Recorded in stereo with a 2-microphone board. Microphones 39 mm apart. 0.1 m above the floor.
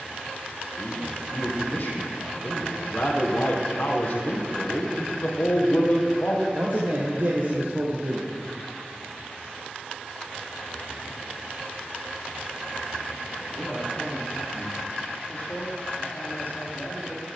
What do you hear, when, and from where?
0.8 s a man speaking: 45° left (ahead or behind), 3.5 m
6.5 s a man speaking: 55° right (ahead or behind), 2.5 m
13.4 s a man speaking: 10° left (ahead or behind), 6.5 m
15.3 s a man speaking: 50° left (ahead or behind), 4.5 m